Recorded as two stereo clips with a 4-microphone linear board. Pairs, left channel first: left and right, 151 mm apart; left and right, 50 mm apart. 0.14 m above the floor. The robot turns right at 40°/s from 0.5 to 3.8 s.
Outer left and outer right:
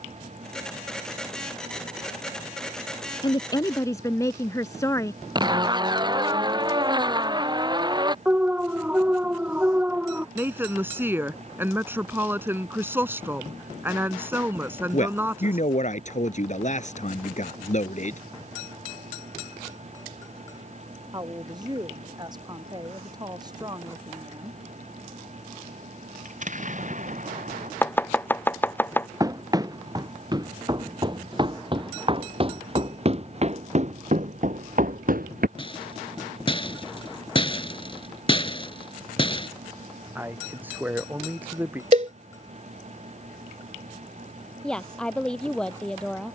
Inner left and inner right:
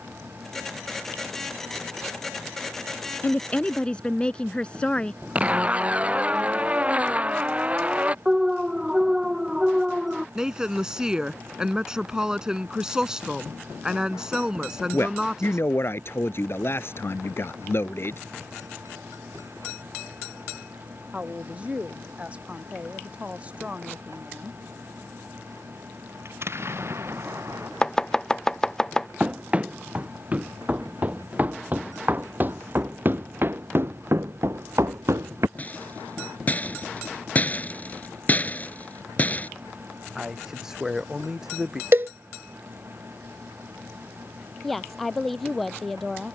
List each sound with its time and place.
3.2 s a woman speaking: 30° left (ahead or behind); by 5.2 s 20° left (ahead or behind)
5.3 s a zipper: 30° right (ahead or behind)
8.2 s an alarm: 10° right (ahead or behind)
10.3 s a woman speaking: 15° right (ahead or behind)
14.9 s a man speaking: 55° left (ahead or behind)
21.1 s a woman speaking: 25° right (ahead or behind)
26.2 s an explosion: 55° right (ahead or behind)
27.8 s chopping: 15° left (ahead or behind)
29.2 s running footsteps: 25° right (ahead or behind); by 35.5 s 75° right (ahead or behind)
35.6 s a rattle: 35° left (ahead or behind)
40.1 s a man speaking: 10° right (ahead or behind)
41.9 s a cowbell: 50° right (ahead or behind)
44.6 s a woman speaking: 5° left (ahead or behind)